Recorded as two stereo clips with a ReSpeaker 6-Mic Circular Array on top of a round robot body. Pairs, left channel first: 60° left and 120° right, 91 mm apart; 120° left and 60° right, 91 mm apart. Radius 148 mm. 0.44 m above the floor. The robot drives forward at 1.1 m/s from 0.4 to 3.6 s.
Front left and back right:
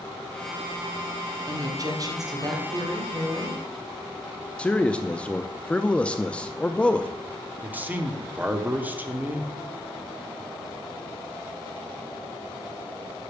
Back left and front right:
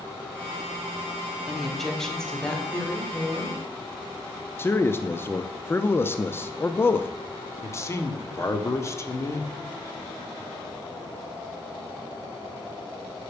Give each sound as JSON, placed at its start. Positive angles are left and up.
{"t": 1.5, "sound": "a woman speaking", "azimuth_deg": -145, "distance_m": 1.8}
{"t": 4.6, "sound": "a man speaking", "azimuth_deg": 120, "distance_m": 0.7}
{"t": 7.6, "sound": "a man speaking", "azimuth_deg": 170, "distance_m": 1.4}